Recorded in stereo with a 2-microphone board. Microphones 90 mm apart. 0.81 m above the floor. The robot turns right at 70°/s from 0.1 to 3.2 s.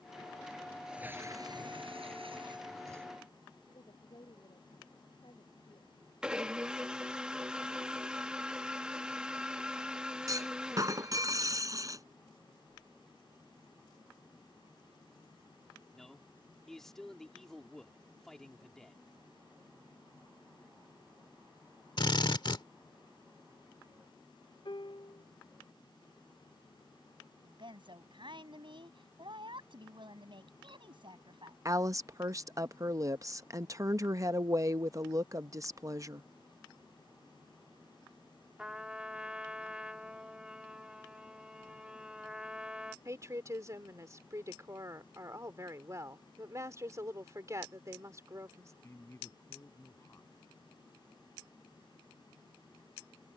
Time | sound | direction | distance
0.9 | a toilet flushing | 175° right | ?
3.7 | a woman speaking | 60° left (ahead or behind) | ?
6.2 | a blender | 10° right (ahead or behind) | ?
10.3 | a clunk | 40° right (ahead or behind) | ?
15.9 | a man speaking | 5° left (ahead or behind) | ?
22.0 | a drill | 55° left (ahead or behind) | ?
24.6 | a piano | 60° left (ahead or behind) | ?
27.4 | a woman speaking | 65° right (ahead or behind) | ?
31.6 | a woman speaking | 35° right (ahead or behind) | ?
38.6 | a trumpet | 10° right (ahead or behind) | ?
43.0 | a woman speaking | 35° right (ahead or behind) | ?
48.8 | a man speaking | 30° left (ahead or behind) | ?